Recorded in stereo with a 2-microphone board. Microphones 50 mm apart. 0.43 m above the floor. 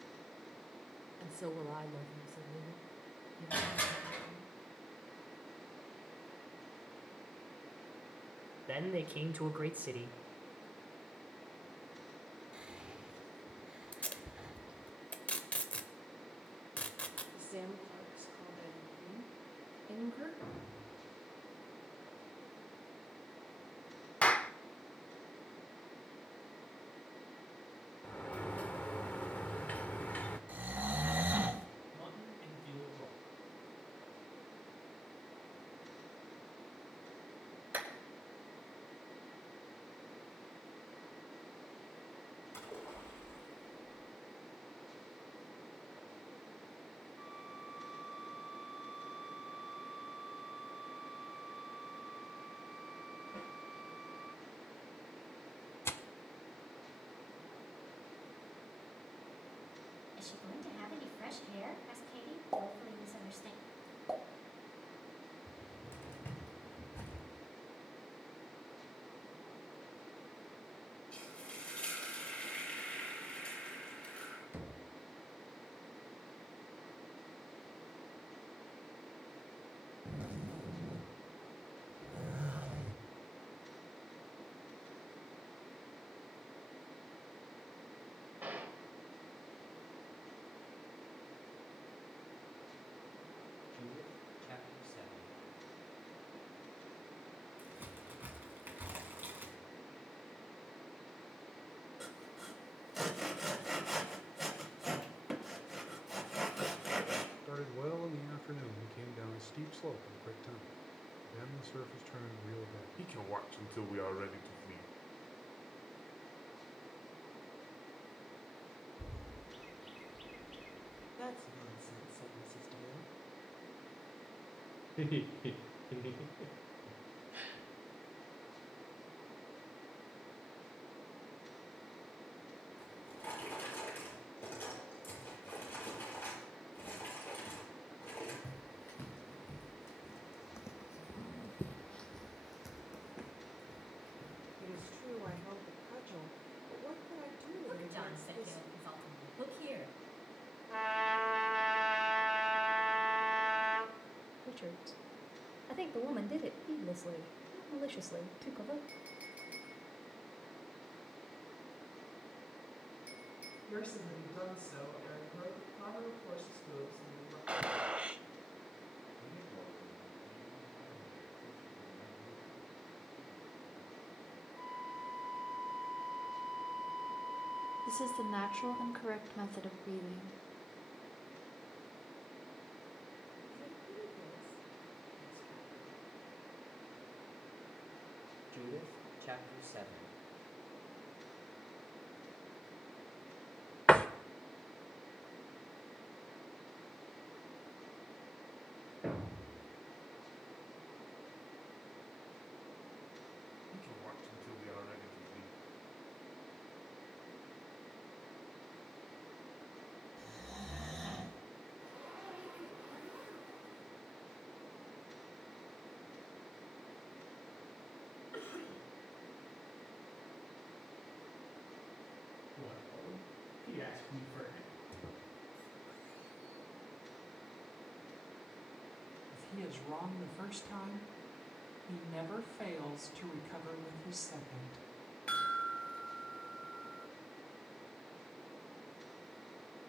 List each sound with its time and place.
1.2 s a woman speaking: 15° right (ahead or behind), 0.8 m
3.5 s crushing: 35° left (ahead or behind), 6 m
8.7 s a man speaking: 35° right (ahead or behind), 1.2 m
12.5 s whispering: 20° right (ahead or behind), 0.8 m
13.9 s tape being pulled: 30° left (ahead or behind), 0.9 m
17.3 s a woman speaking: 30° right (ahead or behind), 4 m
20.4 s a thud: 55° left (ahead or behind), 9 m
24.2 s a clap: 25° left (ahead or behind), 0.5 m
28.0 s a sliding door: 35° left (ahead or behind), 0.7 m
30.5 s snoring: 40° right (ahead or behind), 1.0 m
31.9 s a man speaking: 20° left (ahead or behind), 4 m
37.7 s a clap: 40° right (ahead or behind), 4.5 m
42.5 s a splash: 65° left (ahead or behind), 7.5 m
47.2 s a flute: 10° right (ahead or behind), 0.9 m
53.3 s a snare drum: 60° left (ahead or behind), 8 m
55.9 s tearing paper: 60° left (ahead or behind), 0.6 m
60.2 s a woman speaking: 5° left (ahead or behind), 5 m
62.5 s a pop: 10° right (ahead or behind), 0.8 m
65.5 s a cupboard door: 55° left (ahead or behind), 3 m
71.1 s frying: 25° left (ahead or behind), 7.5 m
74.5 s knocking: 55° right (ahead or behind), 2.5 m
80.0 s a zipper: 35° right (ahead or behind), 1.7 m
88.4 s a gunshot: 45° right (ahead or behind), 1.6 m
93.7 s a man speaking: 20° left (ahead or behind), 4 m
97.6 s a crack: 45° right (ahead or behind), 3 m
102.0 s sawing: 5° right (ahead or behind), 2 m
107.5 s a man speaking: 10° left (ahead or behind), 1.0 m
113.0 s a man speaking: 35° left (ahead or behind), 1.1 m
119.0 s a bird: centre (ahead or behind), 0.7 m
121.2 s a woman speaking: 20° left (ahead or behind), 1.1 m
125.0 s laughter: 35° left (ahead or behind), 1.2 m
127.3 s a gasp: 35° right (ahead or behind), 4 m
132.8 s a drawer: 45° left (ahead or behind), 6.5 m
138.4 s footsteps: 50° left (ahead or behind), 3 m; by 145.4 s 30° right (ahead or behind), 3.5 m
144.6 s a woman speaking: 45° right (ahead or behind), 1.1 m
147.7 s a woman speaking: 50° right (ahead or behind), 4 m
150.7 s a trumpet: 5° right (ahead or behind), 1.3 m
154.5 s a woman speaking: 5° right (ahead or behind), 1.3 m
158.9 s a clink: 30° right (ahead or behind), 1.9 m
163.7 s a woman speaking: 30° left (ahead or behind), 9.5 m
167.5 s a gunshot: 25° right (ahead or behind), 0.6 m
169.2 s a man speaking: 80° left, 8.5 m
174.6 s a flute: centre (ahead or behind), 3 m
177.9 s a woman speaking: 20° left (ahead or behind), 0.8 m
183.5 s a woman speaking: 40° left (ahead or behind), 1.7 m
188.5 s a man speaking: 55° right (ahead or behind), 1.8 m
193.9 s a door slam: 25° left (ahead or behind), 0.6 m
199.0 s a thud: centre (ahead or behind), 1.9 m
203.7 s a man speaking: 15° right (ahead or behind), 6 m
210.2 s snoring: 10° left (ahead or behind), 4.5 m
211.8 s a zipper: 25° right (ahead or behind), 3.5 m
218.3 s a cough: 55° left (ahead or behind), 2 m
222.6 s a man speaking: 60° left (ahead or behind), 5.5 m
224.7 s a squeak: 50° left (ahead or behind), 1.8 m
229.3 s a woman speaking: 5° left (ahead or behind), 3 m
235.3 s a chime: 30° left (ahead or behind), 1.6 m